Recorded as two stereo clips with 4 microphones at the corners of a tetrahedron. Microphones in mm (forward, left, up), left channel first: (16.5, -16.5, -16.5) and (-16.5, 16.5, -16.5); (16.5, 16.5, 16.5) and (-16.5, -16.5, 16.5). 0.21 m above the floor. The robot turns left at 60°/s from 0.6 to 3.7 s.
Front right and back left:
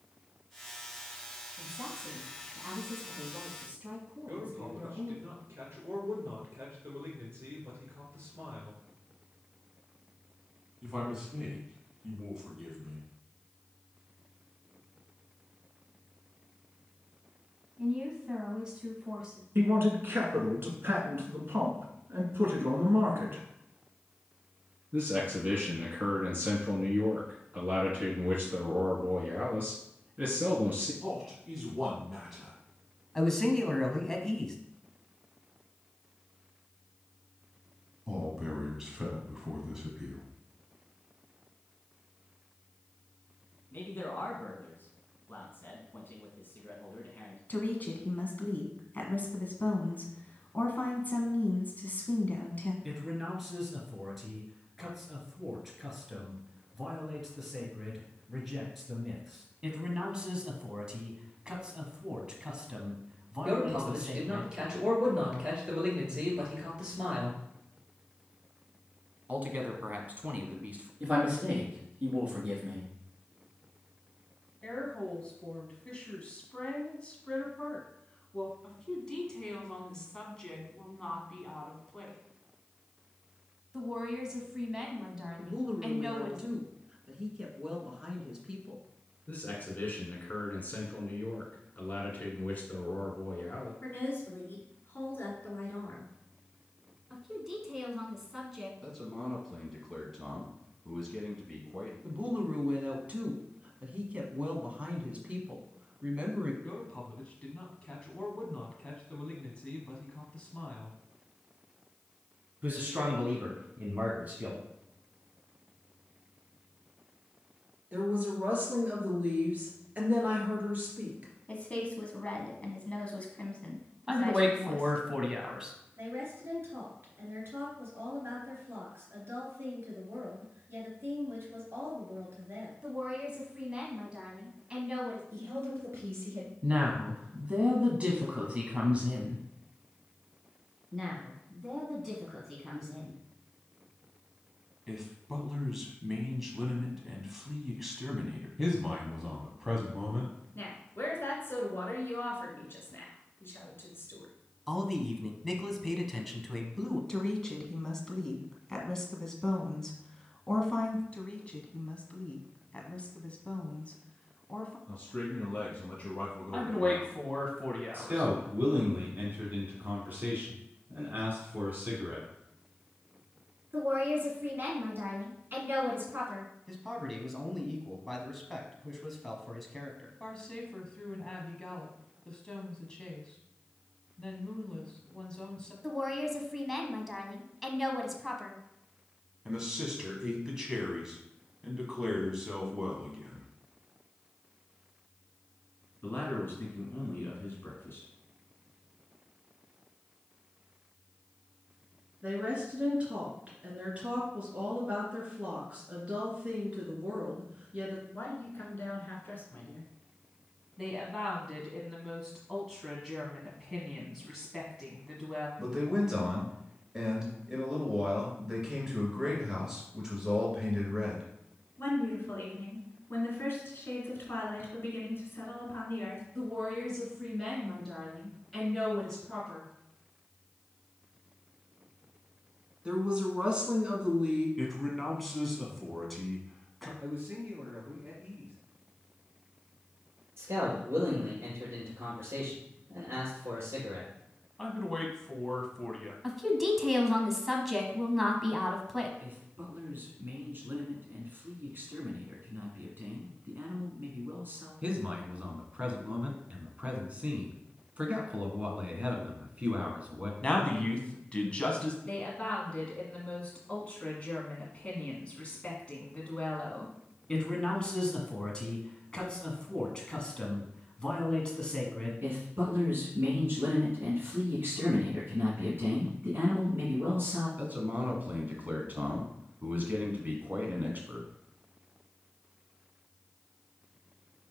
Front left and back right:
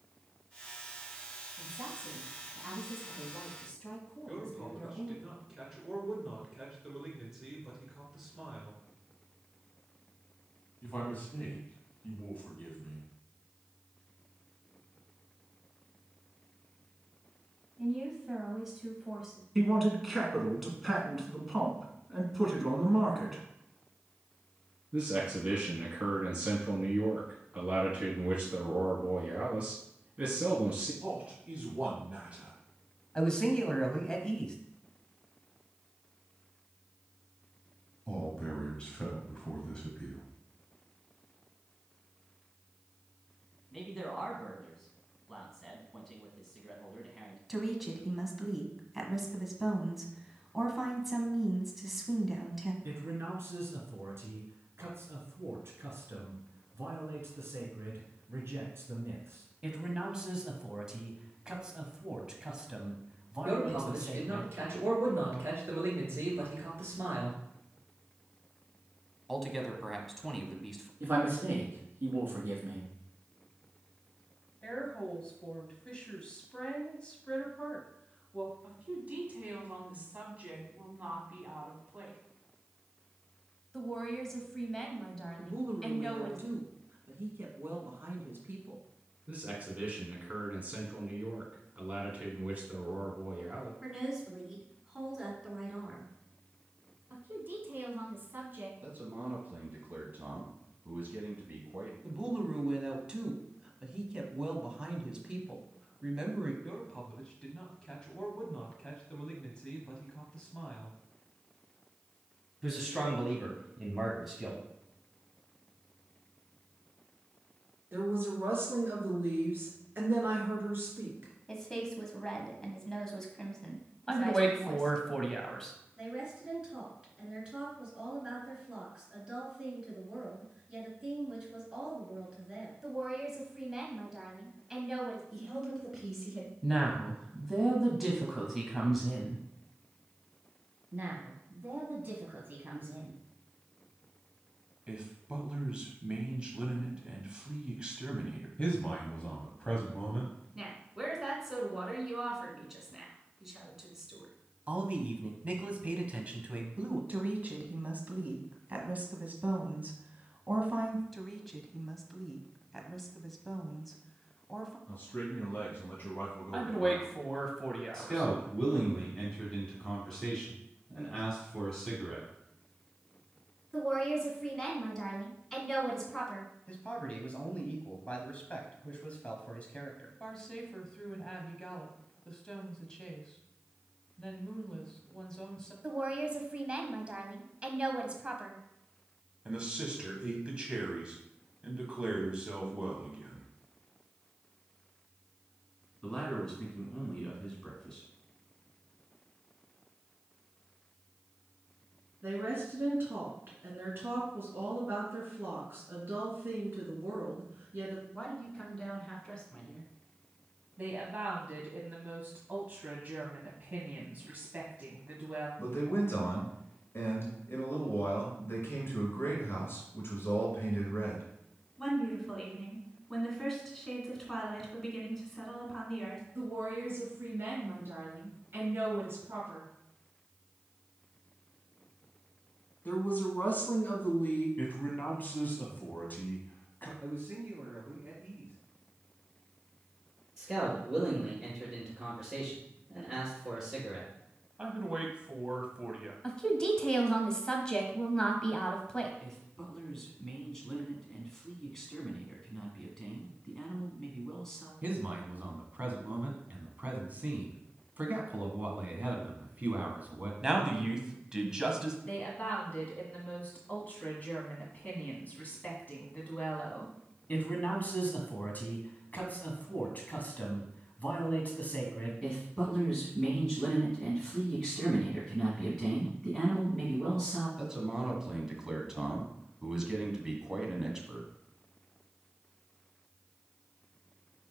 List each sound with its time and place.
1.6 s a woman speaking: 125° right, 1.9 m; by 5.3 s 105° left, 1.9 m
4.3 s a man speaking: 145° left, 3 m
10.8 s a man speaking: 70° left, 2.0 m
17.8 s a woman speaking: 160° left, 1.0 m
19.6 s a man speaking: 140° left, 1.9 m
24.9 s a man speaking: 170° left, 2.5 m
31.0 s a man speaking: 140° right, 1.7 m
33.1 s a man speaking: 15° left, 1.0 m
38.1 s a man speaking: 75° left, 1.2 m
43.7 s a man speaking: 35° right, 1.5 m
47.5 s a woman speaking: 50° right, 1.4 m
52.8 s a man speaking: 135° right, 2.5 m
59.6 s a man speaking: 175° left, 1.3 m
63.5 s a man speaking: 155° right, 3 m
69.3 s a man speaking: 130° left, 1.2 m
71.0 s a man speaking: 165° right, 2.5 m
74.6 s a woman speaking: straight ahead, 1.4 m
78.6 s a woman speaking: 110° right, 1.9 m
83.7 s a woman speaking: 105° left, 1.2 m
85.4 s a woman speaking: 155° right, 1.7 m
89.3 s a man speaking: 85° right, 1.7 m
93.8 s a woman speaking: 50° right, 2 m
97.1 s a woman speaking: 145° right, 1.8 m
98.8 s a man speaking: 140° right, 1.4 m
102.0 s a woman speaking: 165° left, 1.3 m
106.6 s a man speaking: 5° right, 1.0 m
112.6 s a man speaking: 140° left, 1.2 m
117.9 s a woman speaking: 175° right, 2.5 m
121.5 s a woman speaking: 20° right, 1.3 m
124.1 s a man speaking: 105° left, 1.1 m
126.0 s a woman speaking: 155° left, 3 m
132.8 s a woman speaking: 155° left, 1.0 m
135.3 s a woman speaking: 140° left, 2.5 m
136.6 s a woman speaking: 135° left, 1.1 m
140.9 s a woman speaking: 150° right, 1.3 m
144.9 s a man speaking: 150° right, 1.4 m
148.6 s a man speaking: 65° left, 1.4 m
150.6 s a woman speaking: 55° right, 2 m
154.7 s a man speaking: 130° right, 1.1 m
157.1 s a woman speaking: 115° right, 1.4 m
161.1 s a woman speaking: 35° right, 1.1 m
164.9 s a man speaking: 15° left, 1.4 m
166.5 s a man speaking: 35° right, 1.6 m
167.9 s a man speaking: 120° left, 2.5 m
173.7 s a woman speaking: 130° left, 2 m
176.7 s a man speaking: 40° left, 1.2 m
180.2 s a woman speaking: 5° right, 1.1 m
185.8 s a woman speaking: 135° right, 1.0 m
189.4 s a man speaking: 165° right, 1.8 m
196.0 s a man speaking: 30° right, 2.5 m
202.2 s a woman speaking: 165° right, 2.5 m
208.1 s a man speaking: 20° right, 1.8 m
210.8 s a woman speaking: 150° right, 1.2 m
215.6 s a man speaking: 60° left, 2 m
221.8 s a woman speaking: 35° right, 2.5 m
226.3 s a woman speaking: 130° right, 2.5 m
232.8 s a woman speaking: 75° left, 1.6 m
234.6 s a man speaking: 45° left, 1.7 m
237.0 s a man speaking: 170° right, 2.5 m
240.4 s a man speaking: 145° left, 2.5 m
244.6 s a man speaking: 110° right, 1.3 m
246.2 s a woman speaking: 60° left, 1.0 m
249.2 s a man speaking: 125° left, 2 m
254.8 s a man speaking: 170° right, 1.5 m
260.4 s a man speaking: 75° right, 1.2 m
262.1 s a woman speaking: 10° left, 1.5 m
267.3 s a man speaking: 20° left, 1.6 m
272.2 s a man speaking: 130° left, 1.8 m
277.6 s a man speaking: 155° left, 1.5 m